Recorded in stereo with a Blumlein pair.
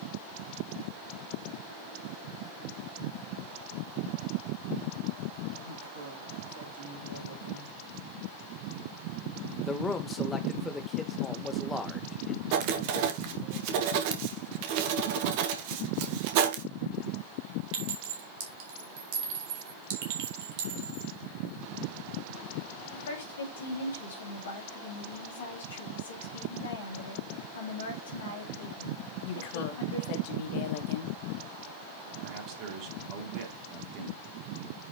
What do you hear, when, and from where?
5.6 s a woman speaking: 60° right, 2.5 m
9.6 s a man speaking: 15° left, 1.5 m
12.5 s writing: 45° right, 1.5 m
17.7 s a clink: 50° right, 3.5 m
22.9 s a woman speaking: 65° left, 2.5 m
29.2 s a woman speaking: 45° left, 1.4 m
32.2 s a man speaking: 40° right, 3 m